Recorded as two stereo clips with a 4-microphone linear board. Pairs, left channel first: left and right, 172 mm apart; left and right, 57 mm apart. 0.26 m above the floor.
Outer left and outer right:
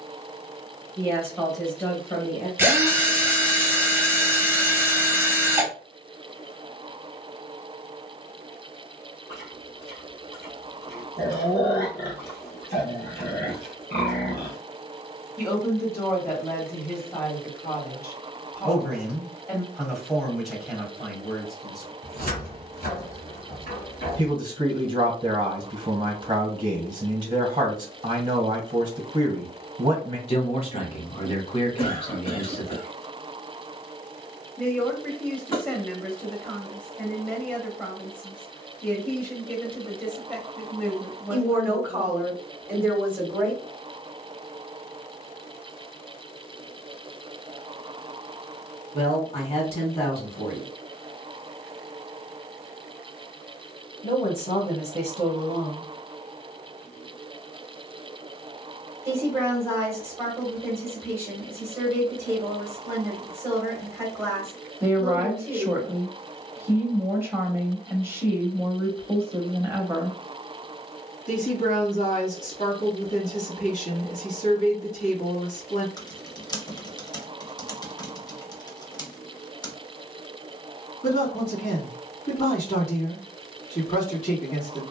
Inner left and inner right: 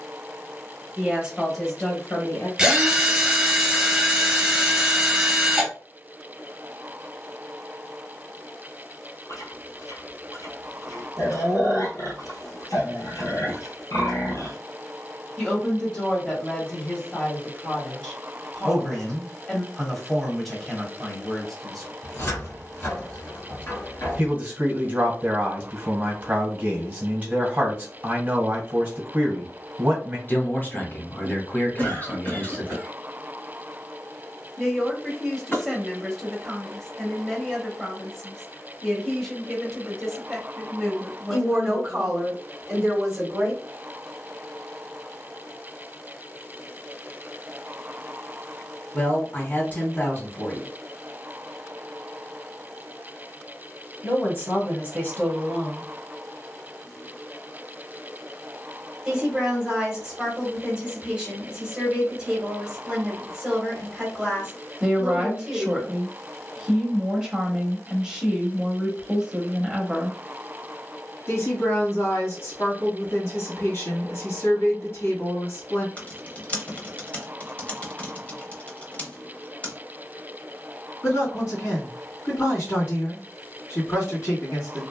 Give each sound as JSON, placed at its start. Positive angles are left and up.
{"t": 1.0, "sound": "a woman speaking", "side_deg": -25, "distance_m": 1.0}
{"t": 2.6, "sound": "a drill", "side_deg": -15, "distance_m": 0.7}
{"t": 9.3, "sound": "chewing", "side_deg": 85, "distance_m": 1.3}
{"t": 15.4, "sound": "a woman speaking", "side_deg": 15, "distance_m": 1.4}
{"t": 18.6, "sound": "a man speaking", "side_deg": 0, "distance_m": 1.5}
{"t": 22.0, "sound": "a cupboard door", "side_deg": 55, "distance_m": 1.9}
{"t": 24.2, "sound": "a man speaking", "side_deg": -30, "distance_m": 1.5}
{"t": 30.3, "sound": "a man speaking", "side_deg": 35, "distance_m": 1.1}
{"t": 31.8, "sound": "a cough", "side_deg": 30, "distance_m": 1.9}
{"t": 34.6, "sound": "a woman speaking", "side_deg": 10, "distance_m": 0.9}
{"t": 41.3, "sound": "a woman speaking", "side_deg": -10, "distance_m": 1.3}
{"t": 48.9, "sound": "a woman speaking", "side_deg": 35, "distance_m": 2.0}
{"t": 54.0, "sound": "a woman speaking", "side_deg": 35, "distance_m": 1.4}
{"t": 59.0, "sound": "a woman speaking", "side_deg": -15, "distance_m": 1.5}
{"t": 64.8, "sound": "a woman speaking", "side_deg": -15, "distance_m": 0.9}
{"t": 71.3, "sound": "a woman speaking", "side_deg": 45, "distance_m": 1.5}
{"t": 76.0, "sound": "typing on a keyboard", "side_deg": 25, "distance_m": 0.6}
{"t": 81.0, "sound": "a man speaking", "side_deg": 40, "distance_m": 1.8}